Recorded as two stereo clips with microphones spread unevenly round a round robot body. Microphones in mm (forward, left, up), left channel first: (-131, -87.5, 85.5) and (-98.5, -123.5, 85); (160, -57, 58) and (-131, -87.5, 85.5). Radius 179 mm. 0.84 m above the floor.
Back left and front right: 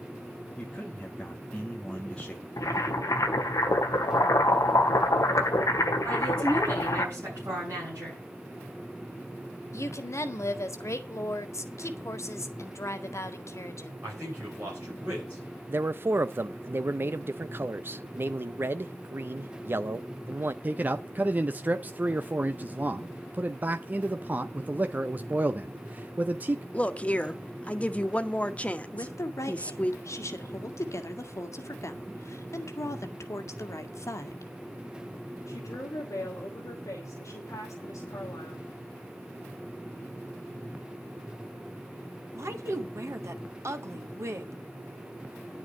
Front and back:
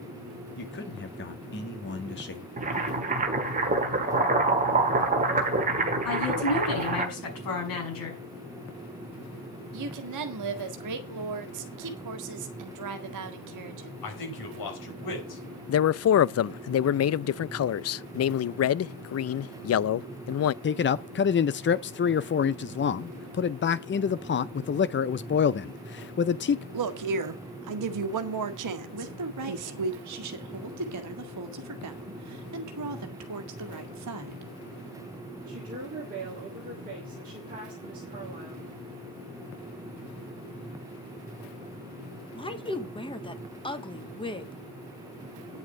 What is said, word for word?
You couldn't have got anyone to shake. I get to know getting my respect for our manager. You can then live as great lords, keep horses, and drive about in carriages. I think you have lost your wits. There were four of them, and they were made of different colors, namely red, green, yellow, and white. Take it up, cut it into strips three or four inches long, put it back into the pot with the liquor it was boiled in. With a teak... Look here, I give you one more chance. With the right squeak, she should hold together the folds of her gown and draw them towards the right side. She drew her veil over her face and she passed Miss Carlyle. Why do you wear that ugly wig?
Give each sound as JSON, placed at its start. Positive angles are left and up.
{"t": 0.6, "sound": "a man speaking", "azimuth_deg": 55, "distance_m": 1.8}
{"t": 2.6, "sound": "boiling", "azimuth_deg": 115, "distance_m": 1.5}
{"t": 6.0, "sound": "a woman speaking", "azimuth_deg": 15, "distance_m": 6.5}
{"t": 9.7, "sound": "a woman speaking", "azimuth_deg": 155, "distance_m": 1.9}
{"t": 14.0, "sound": "a man speaking", "azimuth_deg": 25, "distance_m": 5.0}
{"t": 15.7, "sound": "a man speaking", "azimuth_deg": -15, "distance_m": 0.5}
{"t": 20.6, "sound": "a man speaking", "azimuth_deg": -10, "distance_m": 0.6}
{"t": 26.7, "sound": "a woman speaking", "azimuth_deg": -165, "distance_m": 1.5}
{"t": 28.9, "sound": "a woman speaking", "azimuth_deg": 145, "distance_m": 1.8}
{"t": 35.5, "sound": "a woman speaking", "azimuth_deg": 120, "distance_m": 2.5}
{"t": 42.3, "sound": "a woman speaking", "azimuth_deg": -65, "distance_m": 2.0}